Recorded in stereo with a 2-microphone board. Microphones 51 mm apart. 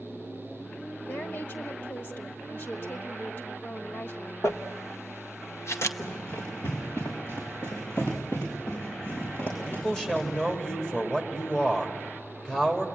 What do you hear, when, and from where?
1.1 s a woman speaking: 50° left (ahead or behind), 1.6 m
4.4 s crumpling: 70° left (ahead or behind), 0.8 m
6.0 s running footsteps: 80° left, 6 m; by 10.3 s 50° left (ahead or behind), 6.5 m
9.4 s a man speaking: 15° left (ahead or behind), 2 m